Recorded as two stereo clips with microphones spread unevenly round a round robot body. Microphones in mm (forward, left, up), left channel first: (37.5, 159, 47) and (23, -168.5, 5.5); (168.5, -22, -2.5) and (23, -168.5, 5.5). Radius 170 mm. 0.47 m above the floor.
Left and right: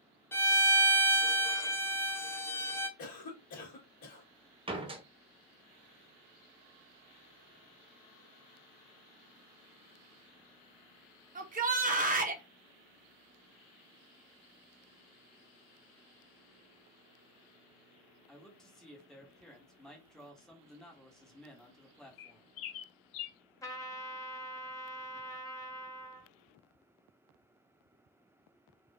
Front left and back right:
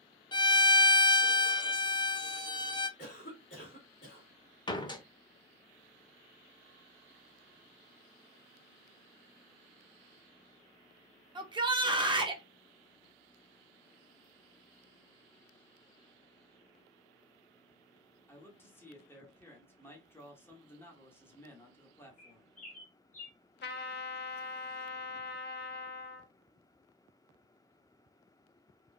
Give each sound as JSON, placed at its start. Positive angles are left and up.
{"t": 0.3, "sound": "a violin", "azimuth_deg": 0, "distance_m": 0.5}
{"t": 3.0, "sound": "a cough", "azimuth_deg": 75, "distance_m": 1.8}
{"t": 4.7, "sound": "a door slam", "azimuth_deg": -20, "distance_m": 0.8}
{"t": 11.3, "sound": "a shout", "azimuth_deg": -85, "distance_m": 0.9}
{"t": 18.3, "sound": "a man speaking", "azimuth_deg": -15, "distance_m": 1.3}
{"t": 22.2, "sound": "a bird", "azimuth_deg": 100, "distance_m": 0.5}
{"t": 23.6, "sound": "a trumpet", "azimuth_deg": 5, "distance_m": 0.7}